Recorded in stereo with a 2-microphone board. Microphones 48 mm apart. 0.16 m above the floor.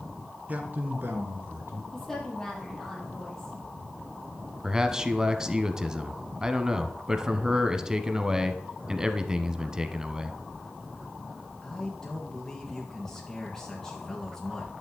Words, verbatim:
Captain Bamford. He's spoken rather an odd voice. Perhaps she lacks egotism. I don't know, but from her is taken away, and everything has been taken away. I don't believe you can scare such fellows much.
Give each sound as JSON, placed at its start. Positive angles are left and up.
{"t": 0.5, "sound": "a man speaking", "side_deg": -35, "distance_m": 1.8}
{"t": 1.9, "sound": "a woman speaking", "side_deg": 5, "distance_m": 6.0}
{"t": 4.6, "sound": "a man speaking", "side_deg": -15, "distance_m": 1.0}
{"t": 11.6, "sound": "a man speaking", "side_deg": 10, "distance_m": 2.0}